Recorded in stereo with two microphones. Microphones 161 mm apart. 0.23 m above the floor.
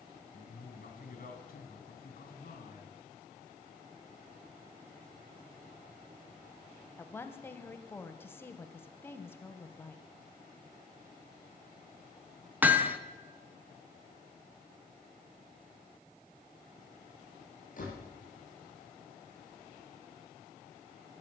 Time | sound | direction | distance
0.3 | a man speaking | 60° left (ahead or behind) | 3 m
7.0 | a woman speaking | 15° left (ahead or behind) | 1.0 m
12.6 | hammering | 10° right (ahead or behind) | 0.8 m
17.8 | a door slam | 55° left (ahead or behind) | 7 m